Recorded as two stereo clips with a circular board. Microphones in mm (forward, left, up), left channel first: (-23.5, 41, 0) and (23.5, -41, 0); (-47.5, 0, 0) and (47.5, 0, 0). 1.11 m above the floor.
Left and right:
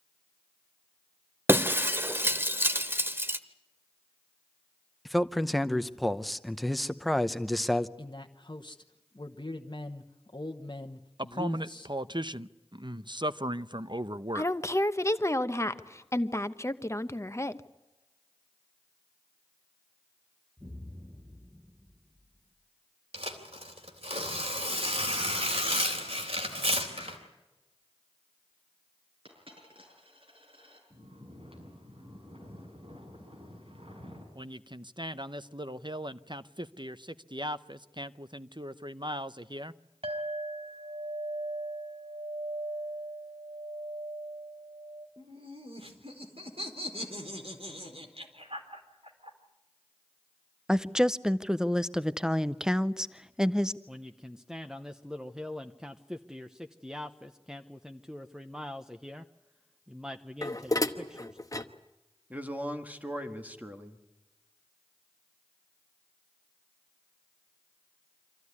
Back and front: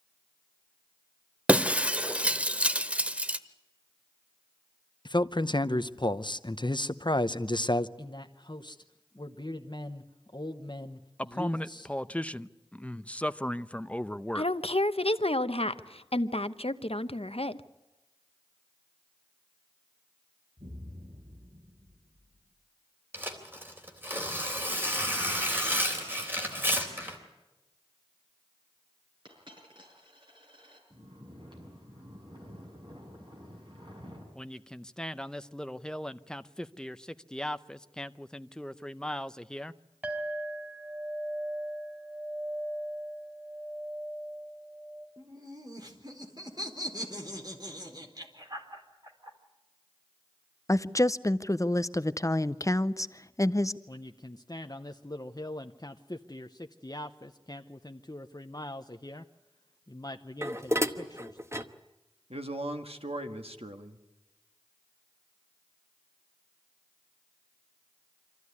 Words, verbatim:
He felt Prince Andrew's pulse, and to his surprise and dissatisfaction, in that host were bearded men, old men, a youths. Prominent politician mm, suffering from overwork. I don't care if it is my old hat, and Bab jerked it onto her head. When you can stand on this little hill and count fifty or sixty outfits camped within two or three miles of here. I've just been through the list of Italian counts, and his... When you can stand on this little hill and count fifty or sixty outfits camped within two or three miles of here, you might begin taking pictures. It is a long story, Miss Sterling.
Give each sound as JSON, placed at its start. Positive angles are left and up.
{"t": 1.5, "sound": "breaking glass", "azimuth_deg": -50, "distance_m": 0.8}
{"t": 5.0, "sound": "a man speaking", "azimuth_deg": -150, "distance_m": 0.8}
{"t": 8.0, "sound": "a man speaking", "azimuth_deg": 150, "distance_m": 1.1}
{"t": 11.2, "sound": "a man speaking", "azimuth_deg": -100, "distance_m": 0.6}
{"t": 14.3, "sound": "a woman speaking", "azimuth_deg": 180, "distance_m": 0.9}
{"t": 20.6, "sound": "an explosion", "azimuth_deg": 20, "distance_m": 7.5}
{"t": 23.1, "sound": "tearing paper", "azimuth_deg": -70, "distance_m": 3.5}
{"t": 29.2, "sound": "a dropped coin", "azimuth_deg": -35, "distance_m": 6.5}
{"t": 30.9, "sound": "snoring", "azimuth_deg": -40, "distance_m": 6.5}
{"t": 34.4, "sound": "a man speaking", "azimuth_deg": -95, "distance_m": 0.7}
{"t": 40.0, "sound": "a clink", "azimuth_deg": -75, "distance_m": 4.5}
{"t": 45.2, "sound": "laughter", "azimuth_deg": -50, "distance_m": 4.5}
{"t": 50.7, "sound": "a woman speaking", "azimuth_deg": -140, "distance_m": 0.5}
{"t": 53.9, "sound": "a man speaking", "azimuth_deg": -145, "distance_m": 0.7}
{"t": 60.4, "sound": "dishes clattering", "azimuth_deg": 65, "distance_m": 1.0}
{"t": 62.3, "sound": "a man speaking", "azimuth_deg": 15, "distance_m": 1.7}